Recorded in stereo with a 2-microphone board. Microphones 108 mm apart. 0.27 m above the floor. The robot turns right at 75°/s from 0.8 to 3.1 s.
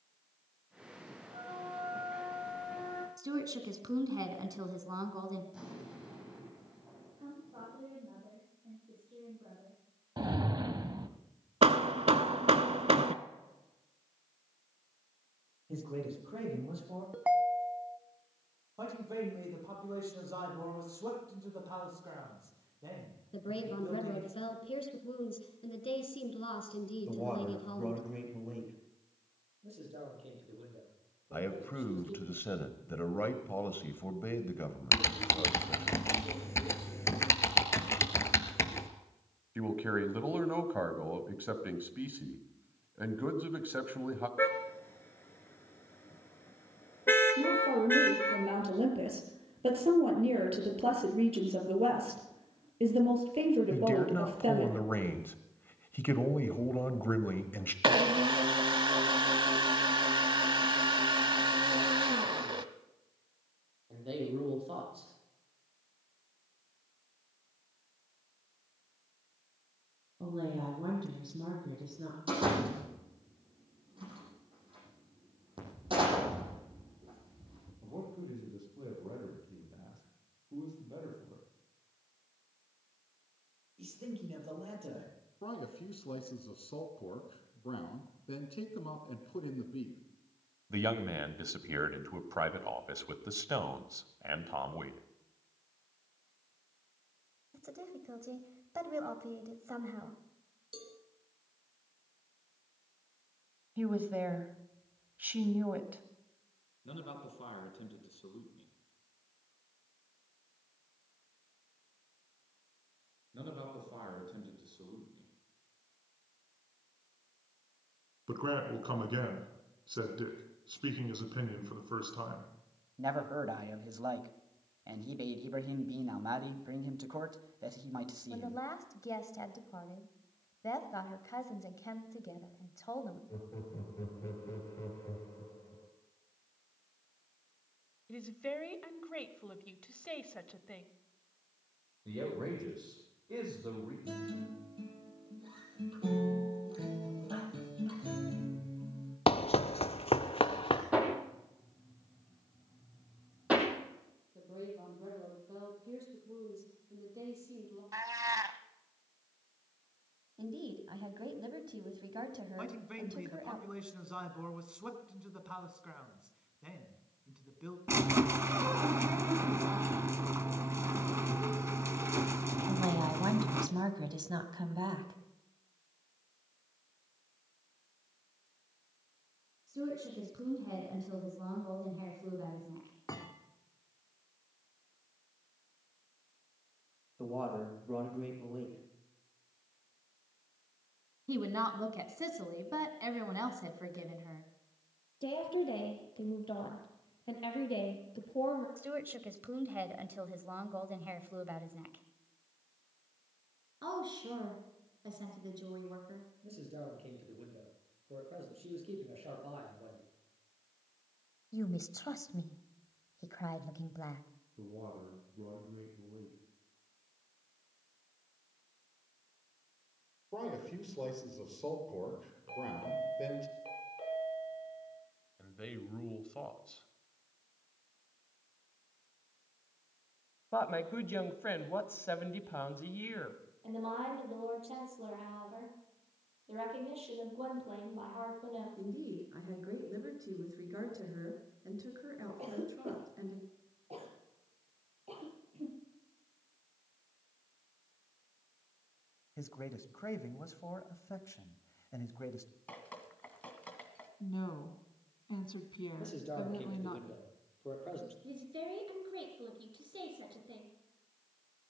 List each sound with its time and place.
1.3 s a flute: 100° right, 4 m; by 3.1 s 30° left, 4 m
3.2 s a woman speaking: 35° right (ahead or behind), 2.5 m
5.5 s an explosion: 10° right (ahead or behind), 9 m
7.2 s a woman speaking: 50° right (ahead or behind), 10 m
10.2 s a whoosh: 40° right (ahead or behind), 0.9 m
11.6 s hammering: 65° right (ahead or behind), 0.8 m
15.7 s a man speaking: 65° right (ahead or behind), 10 m
17.1 s a ringtone: 15° right (ahead or behind), 0.9 m
18.8 s a man speaking: 35° right (ahead or behind), 8 m
23.3 s a woman speaking: 60° left (ahead or behind), 3 m
27.1 s a man speaking: 5° right (ahead or behind), 8 m
29.6 s a man speaking: 80° right, 8.5 m
31.3 s a man speaking: 20° left (ahead or behind), 1.5 m
34.9 s typing on a keyboard: 25° left (ahead or behind), 1.1 m
39.5 s a man speaking: 15° right (ahead or behind), 1.6 m
44.4 s a car horn: 20° left (ahead or behind), 2.5 m
47.4 s a woman speaking: 65° right (ahead or behind), 4.5 m
53.7 s a man speaking: 20° left (ahead or behind), 1.2 m
57.8 s a blender: 45° right (ahead or behind), 0.8 m
63.9 s a man speaking: 60° right (ahead or behind), 8 m
70.2 s a woman speaking: 45° right (ahead or behind), 4 m
72.3 s a door slam: 50° right (ahead or behind), 8.5 m
77.8 s a man speaking: 40° right (ahead or behind), 7.5 m
83.8 s a man speaking: 70° right (ahead or behind), 7.5 m
85.4 s a man speaking: 65° left (ahead or behind), 2.5 m
90.7 s a man speaking: 30° right (ahead or behind), 1.1 m
97.5 s a woman speaking: 25° right (ahead or behind), 1.3 m
100.7 s a cowbell: 55° right (ahead or behind), 3 m
103.8 s a woman speaking: 15° right (ahead or behind), 1.6 m
106.8 s a man speaking: 70° left (ahead or behind), 3.5 m
113.3 s a man speaking: 45° right (ahead or behind), 4.5 m
118.3 s a man speaking: 45° right (ahead or behind), 3 m
123.0 s a man speaking: 40° right (ahead or behind), 1.2 m
128.3 s a woman speaking: 30° left (ahead or behind), 1.5 m
133.3 s laughter: 25° left (ahead or behind), 5.5 m
138.1 s a woman speaking: 10° left (ahead or behind), 1.0 m
142.1 s a man speaking: 40° right (ahead or behind), 9.5 m
144.1 s a guitar: 50° right (ahead or behind), 5 m
149.3 s running footsteps: 55° left (ahead or behind), 0.5 m
150.9 s hammering: 10° right (ahead or behind), 4 m
154.3 s a woman speaking: 35° right (ahead or behind), 9.5 m
157.9 s a cat meowing: 30° right (ahead or behind), 1.0 m
160.4 s a woman speaking: 45° right (ahead or behind), 2.0 m
162.6 s a man speaking: 10° right (ahead or behind), 3 m
167.9 s a squeak: 25° right (ahead or behind), 0.6 m
172.7 s a woman speaking: 40° right (ahead or behind), 1.9 m
179.7 s a woman speaking: 35° right (ahead or behind), 3.5 m
183.1 s a thud: 30° left (ahead or behind), 3.5 m
187.2 s a man speaking: 10° right (ahead or behind), 6.5 m
191.3 s a woman speaking: 30° right (ahead or behind), 2 m
195.2 s a woman speaking: 45° left (ahead or behind), 4.5 m
198.8 s a woman speaking: 20° right (ahead or behind), 1.2 m
203.8 s a woman speaking: 40° right (ahead or behind), 4 m
206.4 s a man speaking: 70° right (ahead or behind), 5 m
211.5 s a woman speaking: 30° left (ahead or behind), 1.0 m
214.6 s a man speaking: 70° right (ahead or behind), 3 m
220.3 s a man speaking: centre (ahead or behind), 6 m
222.5 s a chime: 60° right (ahead or behind), 3 m
225.4 s a man speaking: 10° left (ahead or behind), 1.3 m
230.5 s a woman speaking: 20° left (ahead or behind), 1.3 m
233.6 s a woman speaking: 75° right (ahead or behind), 9.5 m
238.8 s a woman speaking: 35° right (ahead or behind), 4.5 m
242.4 s a cough: 75° right (ahead or behind), 5 m
249.4 s a man speaking: 30° left (ahead or behind), 1.1 m
252.7 s dripping: 15° left (ahead or behind), 2.5 m
254.2 s a woman speaking: 50° left (ahead or behind), 1.9 m
256.0 s a man speaking: 5° left (ahead or behind), 5.5 m
258.2 s a woman speaking: 45° right (ahead or behind), 4.5 m